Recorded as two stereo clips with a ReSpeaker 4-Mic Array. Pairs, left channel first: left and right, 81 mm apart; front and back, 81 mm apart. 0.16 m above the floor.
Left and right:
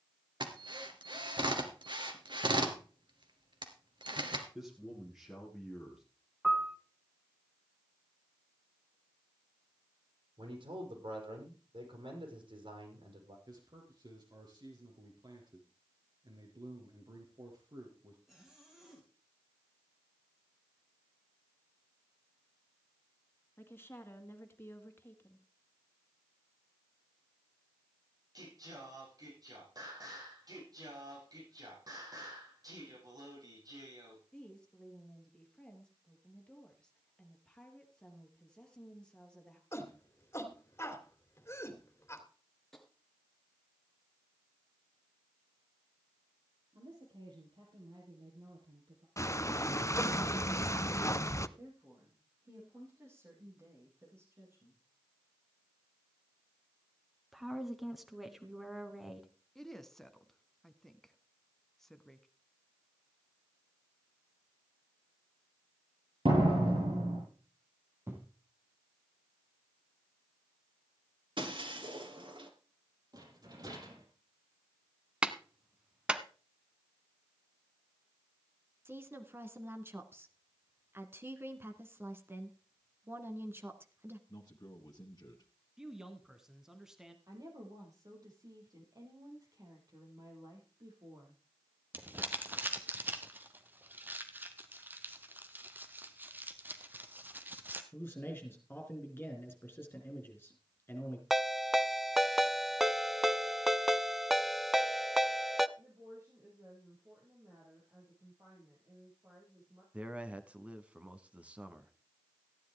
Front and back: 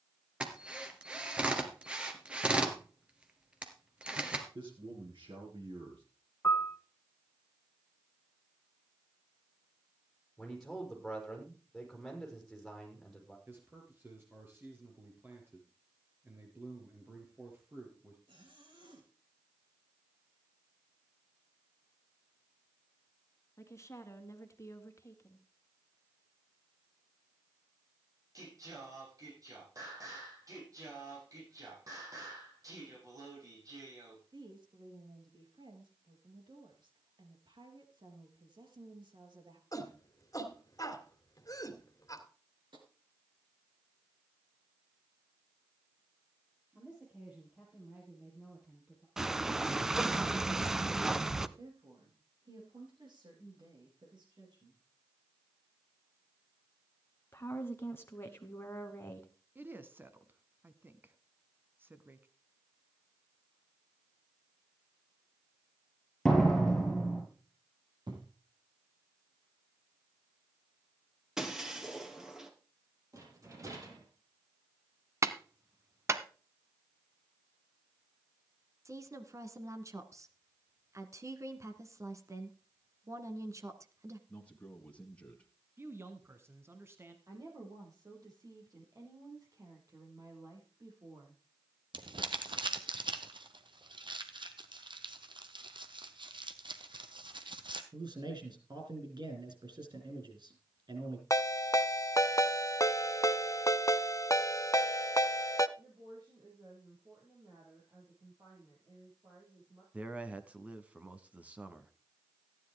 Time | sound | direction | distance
0.4 | a drill | 105° right | 2 m
4.5 | a man speaking | 175° right | 3.5 m
6.4 | a piano | 10° right | 1.7 m
10.4 | a man speaking | 90° right | 6 m
13.5 | a man speaking | 115° right | 3 m
18.3 | a zipper | straight behind | 7 m
23.6 | a woman speaking | 40° left | 2 m
28.4 | singing | 130° right | 9 m
34.3 | a woman speaking | 165° left | 3.5 m
39.7 | a shout | 35° left | 2.5 m
42.7 | tapping | 175° left | 2.5 m
46.7 | a woman speaking | 105° right | 3.5 m
49.2 | breathing | 100° left | 0.6 m
51.6 | a woman speaking | 150° right | 9 m
57.3 | a woman speaking | straight ahead | 1.1 m
59.5 | a woman speaking | 170° left | 1.1 m
66.2 | a door slam | 85° right | 8.5 m
68.1 | an explosion | 150° right | 5.5 m
71.4 | breaking glass | 95° right | 2 m
73.1 | a rattle | 130° right | 4.5 m
75.2 | a clap | 160° right | 1.1 m
78.8 | a woman speaking | 145° right | 1.6 m
84.3 | a man speaking | 65° left | 1.6 m
85.8 | a man speaking | 170° right | 1.2 m
87.3 | a woman speaking | 135° right | 5.5 m
91.9 | crumpling | 160° right | 1.3 m
97.9 | a man speaking | 155° left | 5.5 m
101.3 | a ringtone | 5° right | 0.5 m
105.8 | a woman speaking | 140° right | 6 m
109.9 | a man speaking | 140° right | 1.1 m